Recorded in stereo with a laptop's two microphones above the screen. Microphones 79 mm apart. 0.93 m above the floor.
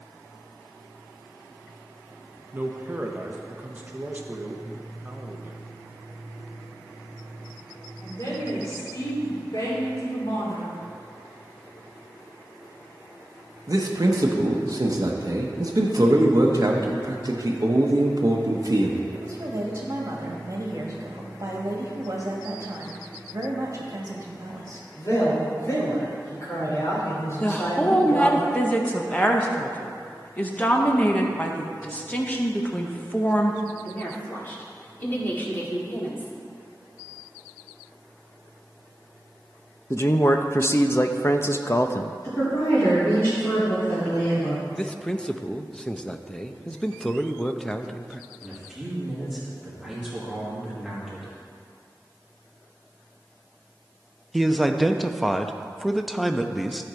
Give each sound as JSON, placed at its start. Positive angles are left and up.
{"t": 2.5, "sound": "a man speaking", "side_deg": -20, "distance_m": 0.8}
{"t": 8.0, "sound": "a woman speaking", "side_deg": 50, "distance_m": 2.5}
{"t": 13.7, "sound": "a man speaking", "side_deg": -50, "distance_m": 1.0}
{"t": 19.1, "sound": "a woman speaking", "side_deg": -40, "distance_m": 1.6}
{"t": 25.0, "sound": "a man speaking", "side_deg": 40, "distance_m": 3.5}
{"t": 27.4, "sound": "a woman speaking", "side_deg": 20, "distance_m": 0.7}
{"t": 33.9, "sound": "a woman speaking", "side_deg": 25, "distance_m": 2.0}
{"t": 39.9, "sound": "a man speaking", "side_deg": 35, "distance_m": 0.6}
{"t": 42.2, "sound": "a woman speaking", "side_deg": 35, "distance_m": 2.0}
{"t": 44.7, "sound": "a man speaking", "side_deg": 10, "distance_m": 0.5}
{"t": 48.4, "sound": "a man speaking", "side_deg": -5, "distance_m": 1.8}
{"t": 54.3, "sound": "a man speaking", "side_deg": 0, "distance_m": 0.7}